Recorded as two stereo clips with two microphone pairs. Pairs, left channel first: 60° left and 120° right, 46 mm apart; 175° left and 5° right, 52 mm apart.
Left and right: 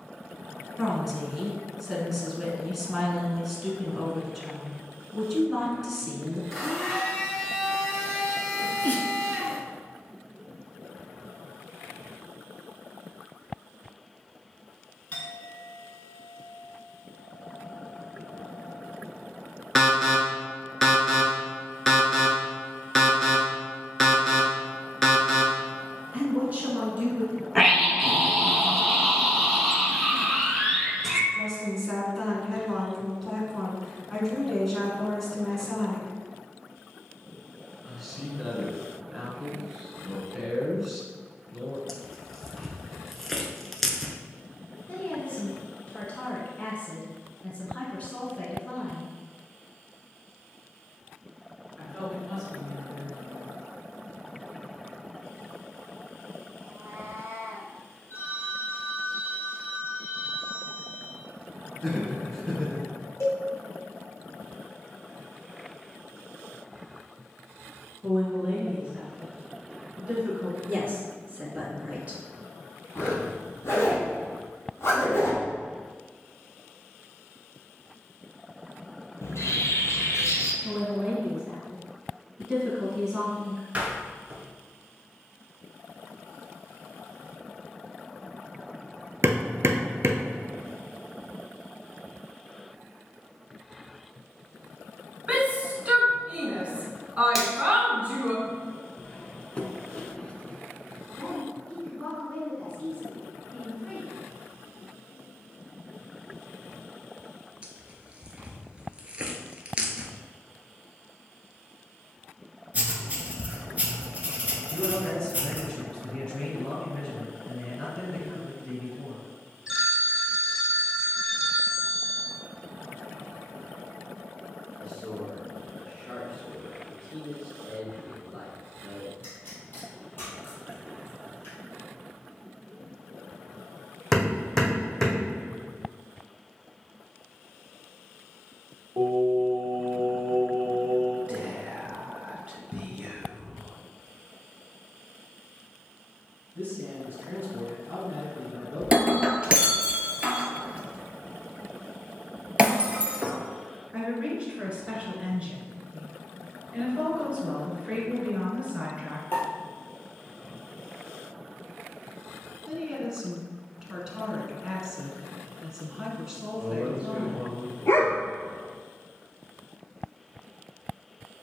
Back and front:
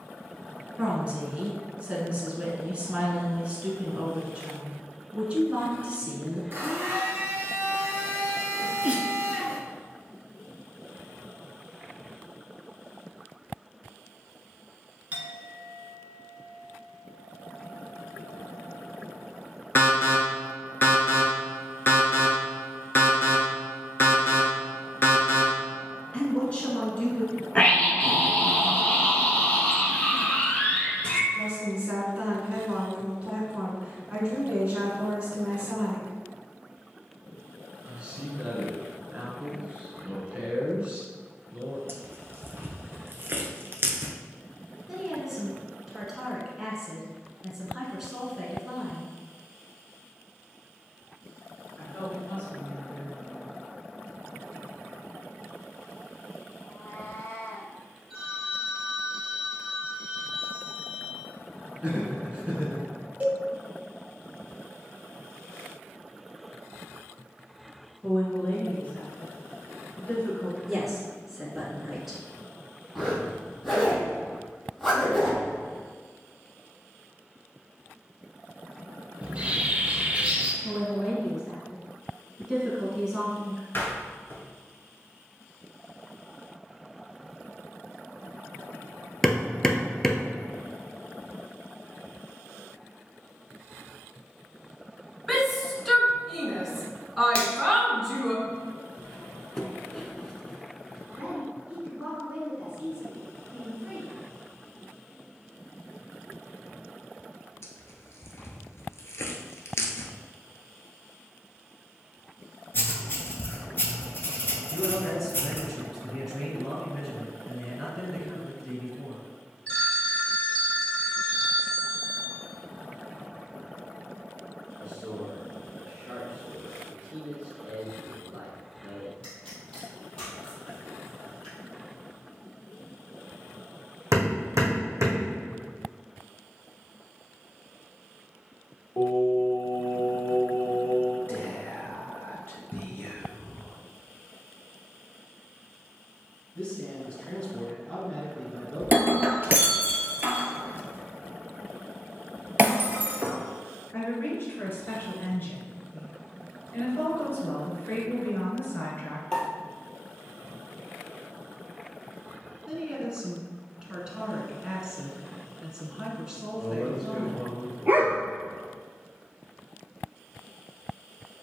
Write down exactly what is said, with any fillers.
"Phronsie," said Missus Whitney, smilingly stooping over the child, "would you like to see in the pool?" "And what shall I do with it?" Wrestling sat down headlong from the platform. I drew Deja Forest to my side. "I see neither apples, nor pears, nor..." "Then he added some tartaric acid and some hypersulfate of lime." "I felt it must be here." Pulling the ladies out. Difficult. "Yes," said Button Bright. Pulling the ladies out. The difficulty is often. I found you a... Then you can walk away with us easily, being free. You and all that surrender troops to be a trained logging regiment, and they had not been recruited the day before. A sword, a sharp sword. Keenest edge of life, right? Oh, dare to be you. This stand was transported automatically by boat. I arranged for a special engine. And if all goes well, the freight will be on the sidetrack. Then he added some tartaric acid and some hypersulfate of lime.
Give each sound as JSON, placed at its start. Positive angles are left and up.
{"t": 0.8, "sound": "a woman speaking", "azimuth_deg": -35, "distance_m": 1.4}
{"t": 6.5, "sound": "a blender", "azimuth_deg": -30, "distance_m": 2.0}
{"t": 8.6, "sound": "a sneeze", "azimuth_deg": 50, "distance_m": 1.4}
{"t": 15.1, "sound": "a clink", "azimuth_deg": 25, "distance_m": 1.0}
{"t": 19.8, "sound": "an alarm", "azimuth_deg": 140, "distance_m": 1.2}
{"t": 26.1, "sound": "a woman speaking", "azimuth_deg": -145, "distance_m": 1.9}
{"t": 27.6, "sound": "a scream", "azimuth_deg": 150, "distance_m": 1.1}
{"t": 31.3, "sound": "a woman speaking", "azimuth_deg": -25, "distance_m": 1.1}
{"t": 37.8, "sound": "a man speaking", "azimuth_deg": -40, "distance_m": 1.2}
{"t": 41.9, "sound": "tearing paper", "azimuth_deg": -20, "distance_m": 0.8}
{"t": 44.9, "sound": "a woman speaking", "azimuth_deg": 60, "distance_m": 1.1}
{"t": 51.8, "sound": "a woman speaking", "azimuth_deg": 145, "distance_m": 1.9}
{"t": 56.6, "sound": "a cat meowing", "azimuth_deg": -150, "distance_m": 0.9}
{"t": 58.1, "sound": "a phone ringing", "azimuth_deg": 85, "distance_m": 1.5}
{"t": 61.8, "sound": "laughter", "azimuth_deg": -20, "distance_m": 1.3}
{"t": 63.2, "sound": "a cowbell", "azimuth_deg": 55, "distance_m": 1.8}
{"t": 68.0, "sound": "a woman speaking", "azimuth_deg": -160, "distance_m": 1.6}
{"t": 70.7, "sound": "a woman speaking", "azimuth_deg": -90, "distance_m": 1.9}
{"t": 73.0, "sound": "a zipper", "azimuth_deg": 85, "distance_m": 1.7}
{"t": 79.2, "sound": "a bird", "azimuth_deg": 55, "distance_m": 0.7}
{"t": 80.6, "sound": "a woman speaking", "azimuth_deg": -60, "distance_m": 1.5}
{"t": 83.7, "sound": "a door slam", "azimuth_deg": -165, "distance_m": 1.6}
{"t": 89.2, "sound": "hammering", "azimuth_deg": -110, "distance_m": 0.7}
{"t": 95.3, "sound": "a shout", "azimuth_deg": -95, "distance_m": 1.2}
{"t": 97.3, "sound": "a finger snap", "azimuth_deg": 145, "distance_m": 0.9}
{"t": 99.0, "sound": "cutlery clinking", "azimuth_deg": 95, "distance_m": 0.7}
{"t": 101.1, "sound": "a woman speaking", "azimuth_deg": 25, "distance_m": 1.8}
{"t": 107.6, "sound": "tearing paper", "azimuth_deg": 180, "distance_m": 0.8}
{"t": 112.7, "sound": "writing", "azimuth_deg": -165, "distance_m": 0.9}
{"t": 114.7, "sound": "a man speaking", "azimuth_deg": 65, "distance_m": 1.6}
{"t": 119.7, "sound": "a phone ringing", "azimuth_deg": 180, "distance_m": 0.7}
{"t": 124.8, "sound": "a man speaking", "azimuth_deg": 5, "distance_m": 1.7}
{"t": 129.2, "sound": "a pop", "azimuth_deg": 100, "distance_m": 1.9}
{"t": 134.1, "sound": "hammering", "azimuth_deg": -20, "distance_m": 1.6}
{"t": 139.0, "sound": "singing", "azimuth_deg": -140, "distance_m": 1.0}
{"t": 141.3, "sound": "whispering", "azimuth_deg": -170, "distance_m": 1.6}
{"t": 146.6, "sound": "a man speaking", "azimuth_deg": -130, "distance_m": 1.9}
{"t": 148.8, "sound": "breaking glass", "azimuth_deg": -55, "distance_m": 0.6}
{"t": 153.9, "sound": "a woman speaking", "azimuth_deg": -175, "distance_m": 1.6}
{"t": 159.3, "sound": "a pop", "azimuth_deg": 95, "distance_m": 1.4}
{"t": 162.7, "sound": "a woman speaking", "azimuth_deg": -60, "distance_m": 1.1}
{"t": 166.5, "sound": "a man speaking", "azimuth_deg": -95, "distance_m": 1.4}
{"t": 167.9, "sound": "a dog barking", "azimuth_deg": 40, "distance_m": 0.6}